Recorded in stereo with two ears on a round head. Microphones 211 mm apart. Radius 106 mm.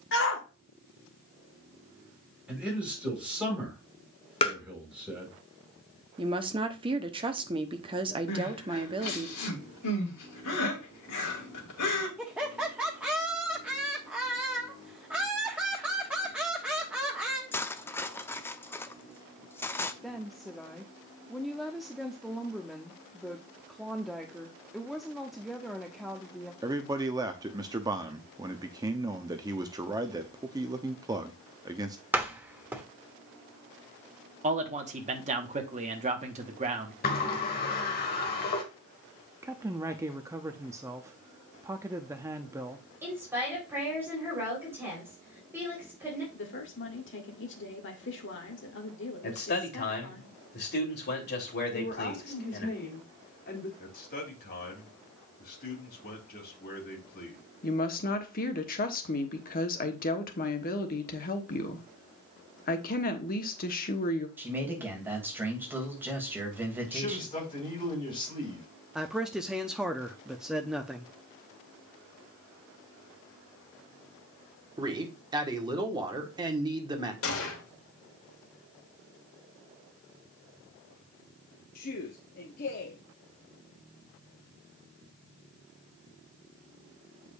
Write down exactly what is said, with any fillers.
And it is still summer, Brunhild said. You must not fear to trust me, because I doubt my ability. Then, said I, when you led us against the lumberman, the Klondiker, it wasn't altogether on account of the... Everybody laughed at Mister Bonham when it became known that he was to ride that pokey-looking plug against... All at once he bent down quickly and dropping to the ground. Captain Ragge recovered himself, pocketed the handbill. In spite of prayers and heroic attempts, Felix couldn't... The first money taken each day by fishwives and other dealers... At study time, the students went just where they, they pleased. His and name, and with... At study time, the students went just where they pleased. You must not fear to trust me, because I doubt my ability to help you. I can at least assure you... She made again that strange little gesture of invitation. You should have stuck the needle in your sleeve. I pressed his hands harder, but said nothing. Read, add a little water, and knead the mat. Choose a game.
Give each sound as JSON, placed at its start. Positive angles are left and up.
{"t": 0.1, "sound": "a shout", "side_deg": 55, "distance_m": 1.7}
{"t": 2.5, "sound": "a man speaking", "side_deg": -5, "distance_m": 4.5}
{"t": 4.4, "sound": "tapping", "side_deg": 25, "distance_m": 0.9}
{"t": 6.2, "sound": "a woman speaking", "side_deg": -20, "distance_m": 1.0}
{"t": 8.3, "sound": "crying", "side_deg": 70, "distance_m": 2.5}
{"t": 12.2, "sound": "laughter", "side_deg": -5, "distance_m": 1.1}
{"t": 17.5, "sound": "cutlery clinking", "side_deg": 10, "distance_m": 0.6}
{"t": 20.0, "sound": "a woman speaking", "side_deg": 0, "distance_m": 0.8}
{"t": 26.6, "sound": "a man speaking", "side_deg": -15, "distance_m": 0.8}
{"t": 32.1, "sound": "a door slam", "side_deg": -10, "distance_m": 1.0}
{"t": 34.4, "sound": "a man speaking", "side_deg": -30, "distance_m": 1.3}
{"t": 37.0, "sound": "a sliding door", "side_deg": 40, "distance_m": 1.8}
{"t": 39.4, "sound": "a woman speaking", "side_deg": -15, "distance_m": 0.6}
{"t": 43.0, "sound": "a woman speaking", "side_deg": -10, "distance_m": 3.5}
{"t": 46.3, "sound": "a woman speaking", "side_deg": 55, "distance_m": 2.0}
{"t": 49.2, "sound": "a man speaking", "side_deg": 45, "distance_m": 3.0}
{"t": 51.7, "sound": "a woman speaking", "side_deg": 45, "distance_m": 3.5}
{"t": 53.8, "sound": "a man speaking", "side_deg": 40, "distance_m": 3.5}
{"t": 57.6, "sound": "a woman speaking", "side_deg": 35, "distance_m": 1.2}
{"t": 64.4, "sound": "a man speaking", "side_deg": -10, "distance_m": 3.0}
{"t": 66.8, "sound": "a man speaking", "side_deg": 25, "distance_m": 5.0}
{"t": 69.0, "sound": "a man speaking", "side_deg": -5, "distance_m": 0.6}
{"t": 74.8, "sound": "a man speaking", "side_deg": -20, "distance_m": 1.6}
{"t": 77.2, "sound": "a gunshot", "side_deg": 65, "distance_m": 2.5}
{"t": 81.8, "sound": "a man speaking", "side_deg": 40, "distance_m": 0.9}